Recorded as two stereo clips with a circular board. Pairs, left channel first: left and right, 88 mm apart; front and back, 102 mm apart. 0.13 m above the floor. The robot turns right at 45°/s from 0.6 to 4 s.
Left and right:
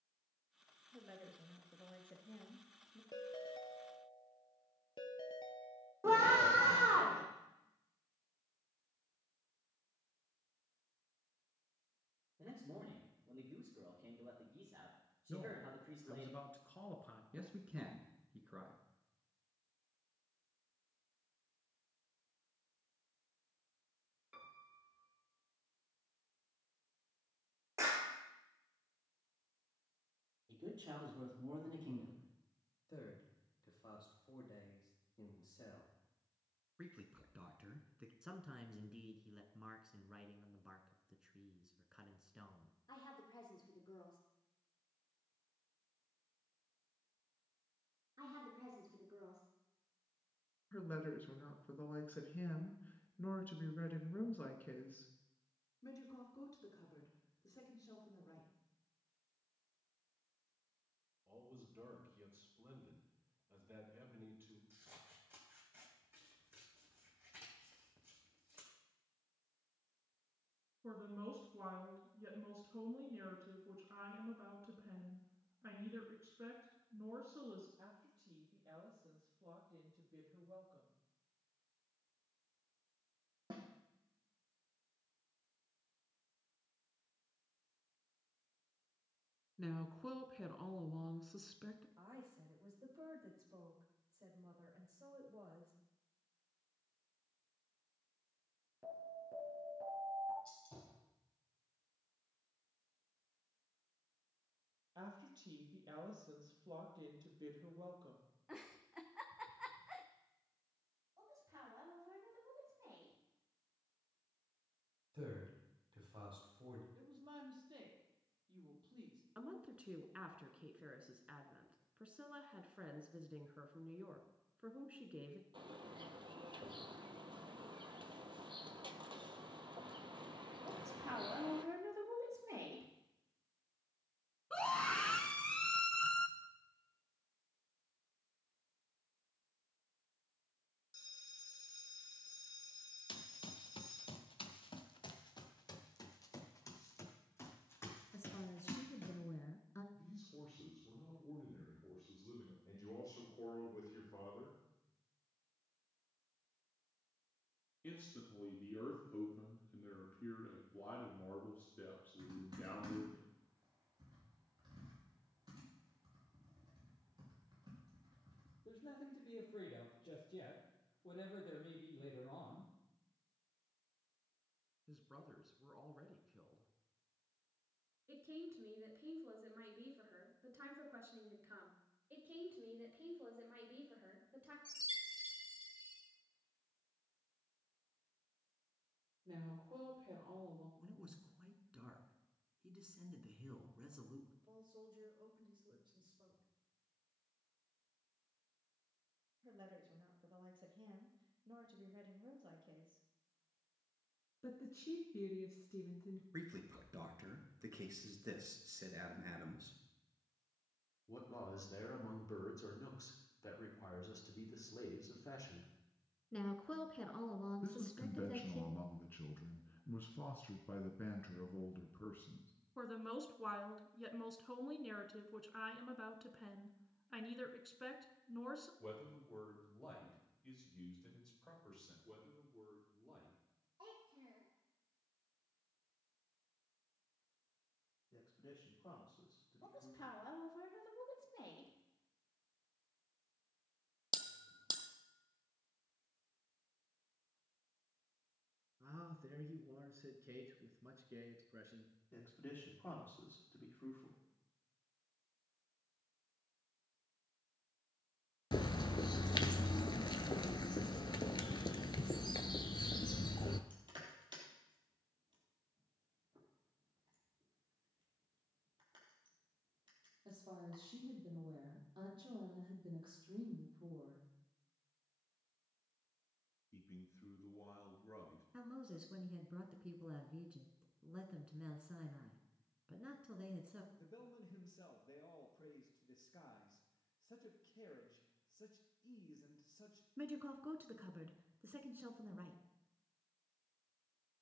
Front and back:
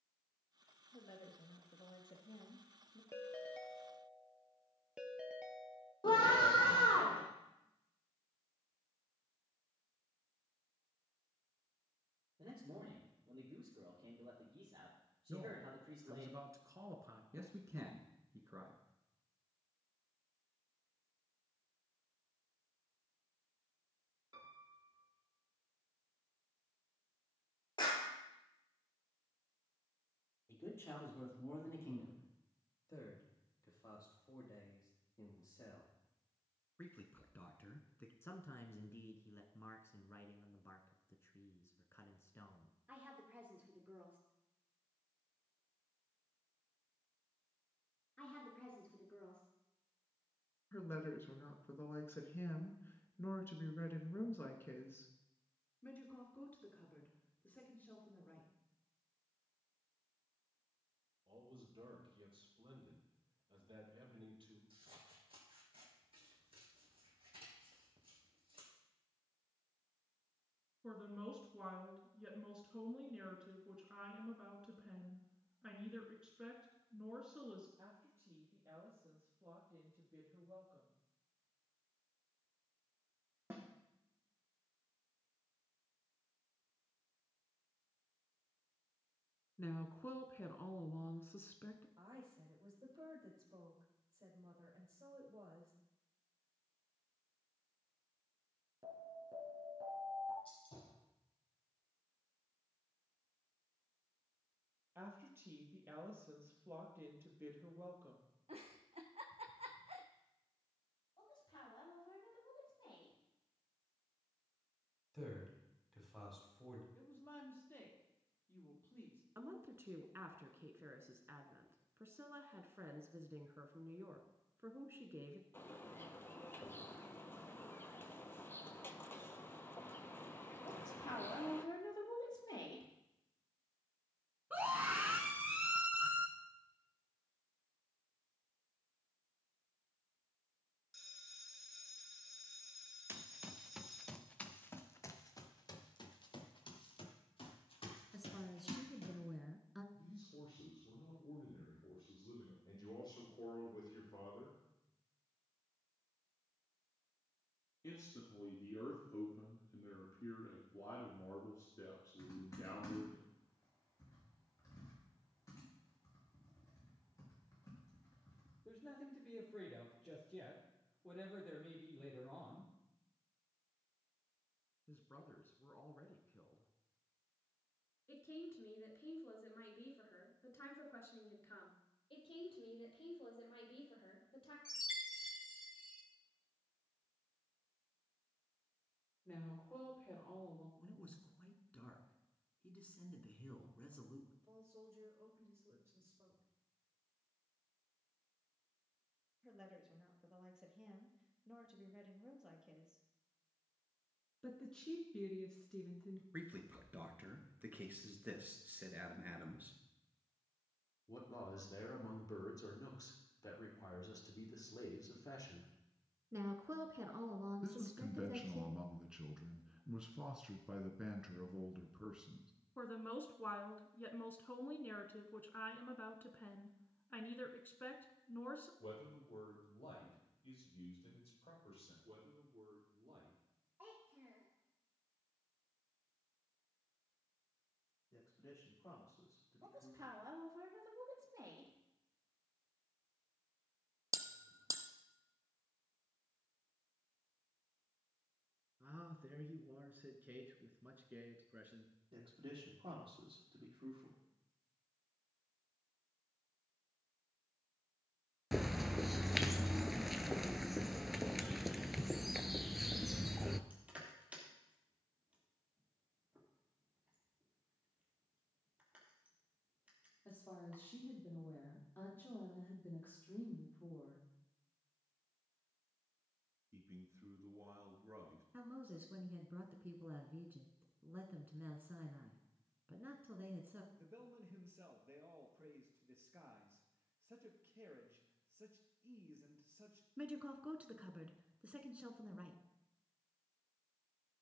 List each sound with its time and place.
0.9 s a woman speaking: 35° right, 2.5 m; by 3.0 s 60° left, 2.5 m
3.1 s a ringtone: 60° left, 1.0 m; by 5.9 s 100° left, 1.0 m
6.0 s a scream: 30° right, 5.5 m
12.4 s a man speaking: 145° right, 4.5 m
15.3 s a man speaking: 145° left, 1.3 m
17.3 s a man speaking: 150° right, 1.5 m
24.3 s a piano: 160° right, 2 m
27.8 s a clap: 40° right, 5 m
30.5 s a man speaking: 65° right, 3.5 m
32.9 s a man speaking: 55° left, 3.5 m
36.8 s a man speaking: 40° right, 1.1 m
38.2 s a man speaking: 15° right, 1.1 m
42.9 s a woman speaking: 110° left, 3 m
48.2 s a woman speaking: 75° right, 2.5 m
50.7 s a woman speaking: 40° left, 1.6 m
55.8 s a woman speaking: 65° left, 2.5 m
61.3 s a man speaking: 150° right, 4 m
64.7 s scissors: 155° right, 3 m
70.8 s a woman speaking: 105° right, 1.7 m
77.8 s a woman speaking: 120° right, 3 m
83.5 s a snare drum: 115° right, 3 m
89.6 s a woman speaking: straight ahead, 1.1 m
92.0 s a woman speaking: 130° right, 4.5 m
98.8 s an alarm: 145° right, 3.5 m
100.5 s a gunshot: 15° left, 6 m
105.0 s a woman speaking: 115° right, 2.5 m
108.5 s a giggle: 170° right, 1.3 m
111.2 s a woman speaking: 40° right, 6.5 m
115.1 s a man speaking: 90° right, 6 m
116.9 s a woman speaking: 65° right, 3.5 m
119.3 s a woman speaking: 150° right, 1.2 m
125.5 s a bird: 70° right, 0.8 m
130.7 s a woman speaking: 40° right, 3 m
134.5 s a scream: 145° left, 1.2 m
140.9 s a bell: 90° left, 1.3 m
143.1 s running footsteps: 110° left, 1.4 m; by 149.1 s 20° left, 3.5 m
148.1 s a woman speaking: 90° left, 1.3 m
149.9 s a man speaking: 5° left, 3.5 m
152.7 s a man speaking: 45° left, 5 m
157.8 s a man speaking: 35° left, 2 m
162.2 s typing on a keyboard: 55° right, 5.5 m
168.7 s a man speaking: 85° left, 3.5 m
174.9 s a woman speaking: 10° right, 1.1 m
178.1 s a woman speaking: 50° right, 2 m
182.1 s a woman speaking: 20° right, 4 m
184.7 s a chime: 100° left, 4 m
189.2 s a woman speaking: 70° right, 6.5 m
190.8 s a man speaking: 35° right, 1.7 m
194.4 s a man speaking: 115° right, 5.5 m
199.4 s a woman speaking: 100° right, 3 m
204.4 s a woman speaking: 75° left, 1.5 m
206.3 s a man speaking: 115° right, 1.7 m
211.1 s a man speaking: 45° left, 3.5 m
216.3 s a woman speaking: 155° left, 1.2 m
217.6 s a man speaking: 110° left, 1.1 m
222.8 s a woman speaking: straight ahead, 1.1 m
228.8 s a man speaking: 10° left, 6 m
232.1 s a man speaking: 170° right, 3.5 m
233.8 s a child speaking: 110° right, 5 m
238.1 s a man speaking: 50° left, 4 m
239.6 s a woman speaking: 125° left, 3.5 m
244.1 s a bell: 125° right, 0.7 m
248.8 s a man speaking: 120° right, 1.5 m
252.1 s a man speaking: 155° left, 3 m
258.5 s a bird: 90° left, 0.6 m
263.7 s crushing: 105° right, 3.5 m
270.2 s a woman speaking: 70° right, 4.5 m
276.7 s a man speaking: 130° left, 2 m
278.5 s a woman speaking: 145° right, 1.1 m
283.9 s a man speaking: 115° left, 2.5 m
290.2 s a woman speaking: 120° right, 1.1 m